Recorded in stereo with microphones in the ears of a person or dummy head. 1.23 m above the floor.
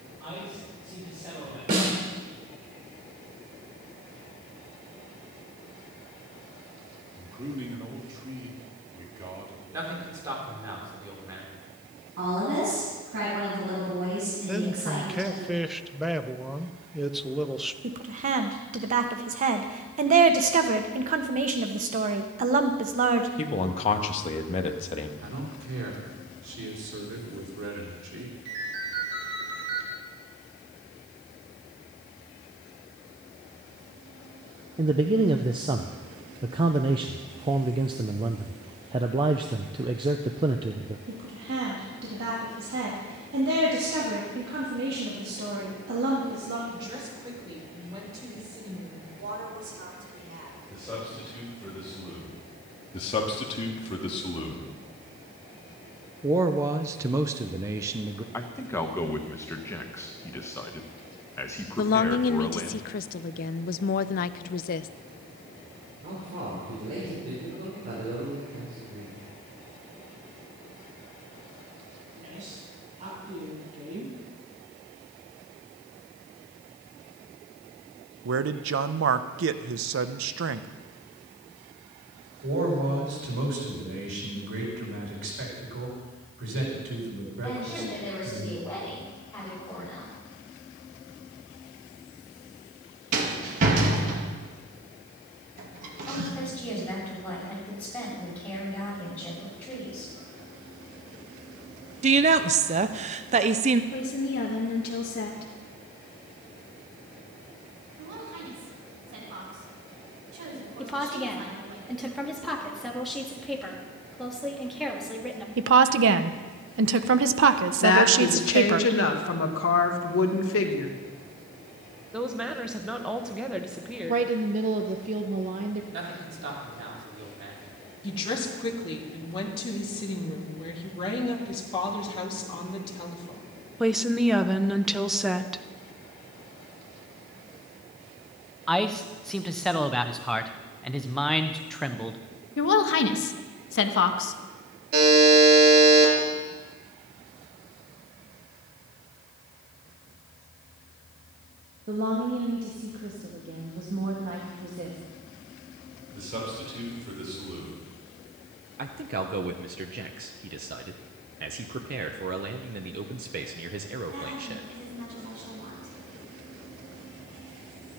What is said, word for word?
Pruning an old tree with God. Nothing can stop him now, said the old man. All of us? Cried one of the little boys in the excitement. Then from Catfish to Babylon, it's a little... He put a hand to the back of his head, and there discovered, in confirmation of the story, a lump as large... People unconsciously admit it, said he. I don't care, she asserted with red in her cheek. In the beginning of this summer, the combination formed against them in London had obliged them to exert the plenitude of the... He put a hand to the back of his head, and there discovered, in confirmation of the story, a lump as long. He dressed quickly and went to the sitting room. Water was not to be had. The substitute for the saloon. The substitute for the saloon. War was, to most of the nation... I think I'll go with Mister Jenks, he decided, as he prepared. The longing in me to see Crystal again was more than I could resist. Where did John Mark get his sudden strength? War was, to most of the nation, a great dramatic spectacle presented to them with breakfast. I mentioned that there was to be a wedding at Cornell. All the best years of active life had been spent in the care and guardianship of trees. Do you notice, sir, that he seemed... Place in the oven until set. He paused again, and took from his pocket several sheets of paper, closely and carelessly written. He paused again, and took from his pocket several sheets of paper. That is change enough from a carved wooden figure. Those manners have not altogether disappeared. Right in the middle of the field maligned. Nothing can stop him now, said the old man. He dressed quickly and went to his sitting room, where he rang up his father's house on the telephone. Place in the oven until set. Ice seemed to settle about his heart, and his mind trembled. Your Royal Highness, said Fox. The longing in me to see Crystal again was more than I could resist. The substitute for the saloon. I think I'll go with Mister Jenks, he decided, as he prepared for a landing in the open space near his aeroplane shed.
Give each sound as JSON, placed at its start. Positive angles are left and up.
{"t": 0.2, "sound": "a man speaking", "side_deg": -20, "distance_m": 6.5}
{"t": 1.7, "sound": "a snare drum", "side_deg": -55, "distance_m": 5.0}
{"t": 7.2, "sound": "a man speaking", "side_deg": -30, "distance_m": 2.5}
{"t": 9.7, "sound": "a man speaking", "side_deg": -25, "distance_m": 4.5}
{"t": 12.2, "sound": "a woman speaking", "side_deg": -80, "distance_m": 7.0}
{"t": 14.5, "sound": "a man speaking", "side_deg": -5, "distance_m": 0.7}
{"t": 17.8, "sound": "a woman speaking", "side_deg": -40, "distance_m": 1.1}
{"t": 23.4, "sound": "a man speaking", "side_deg": 35, "distance_m": 1.2}
{"t": 25.2, "sound": "a man speaking", "side_deg": -70, "distance_m": 3.5}
{"t": 28.4, "sound": "a ringtone", "side_deg": -70, "distance_m": 3.5}
{"t": 34.8, "sound": "a man speaking", "side_deg": -25, "distance_m": 0.5}
{"t": 41.1, "sound": "a woman speaking", "side_deg": -70, "distance_m": 2.5}
{"t": 46.7, "sound": "a woman speaking", "side_deg": -30, "distance_m": 4.5}
{"t": 49.2, "sound": "a woman speaking", "side_deg": -80, "distance_m": 6.0}
{"t": 50.7, "sound": "a man speaking", "side_deg": 5, "distance_m": 6.5}
{"t": 52.9, "sound": "a man speaking", "side_deg": 30, "distance_m": 1.8}
{"t": 56.2, "sound": "a man speaking", "side_deg": -20, "distance_m": 0.6}
{"t": 58.3, "sound": "a man speaking", "side_deg": 15, "distance_m": 1.0}
{"t": 61.8, "sound": "a woman speaking", "side_deg": 50, "distance_m": 0.5}
{"t": 66.0, "sound": "a man speaking", "side_deg": -55, "distance_m": 4.0}
{"t": 72.1, "sound": "a woman speaking", "side_deg": -50, "distance_m": 8.0}
{"t": 78.2, "sound": "a man speaking", "side_deg": -70, "distance_m": 0.7}
{"t": 82.4, "sound": "a man speaking", "side_deg": -85, "distance_m": 4.5}
{"t": 87.4, "sound": "a woman speaking", "side_deg": 10, "distance_m": 6.0}
{"t": 93.1, "sound": "a rattle", "side_deg": -50, "distance_m": 2.0}
{"t": 96.1, "sound": "a woman speaking", "side_deg": 5, "distance_m": 7.5}
{"t": 102.0, "sound": "a woman speaking", "side_deg": -30, "distance_m": 0.6}
{"t": 103.9, "sound": "a woman speaking", "side_deg": 55, "distance_m": 1.6}
{"t": 108.0, "sound": "a woman speaking", "side_deg": -80, "distance_m": 4.5}
{"t": 110.8, "sound": "a woman speaking", "side_deg": -5, "distance_m": 2.5}
{"t": 115.6, "sound": "a woman speaking", "side_deg": -70, "distance_m": 0.8}
{"t": 117.8, "sound": "a woman speaking", "side_deg": 75, "distance_m": 1.5}
{"t": 122.1, "sound": "a woman speaking", "side_deg": 0, "distance_m": 1.1}
{"t": 124.1, "sound": "a woman speaking", "side_deg": -50, "distance_m": 0.7}
{"t": 125.9, "sound": "a man speaking", "side_deg": -75, "distance_m": 4.0}
{"t": 128.0, "sound": "a woman speaking", "side_deg": 30, "distance_m": 2.5}
{"t": 133.8, "sound": "a woman speaking", "side_deg": 0, "distance_m": 0.7}
{"t": 138.7, "sound": "a man speaking", "side_deg": 5, "distance_m": 0.7}
{"t": 142.6, "sound": "a woman speaking", "side_deg": 65, "distance_m": 1.1}
{"t": 144.9, "sound": "a buzzer", "side_deg": -60, "distance_m": 3.0}
{"t": 151.9, "sound": "a woman speaking", "side_deg": -55, "distance_m": 1.7}
{"t": 156.1, "sound": "a man speaking", "side_deg": -50, "distance_m": 4.5}
{"t": 158.8, "sound": "a man speaking", "side_deg": -45, "distance_m": 0.8}
{"t": 164.1, "sound": "a woman speaking", "side_deg": -55, "distance_m": 7.5}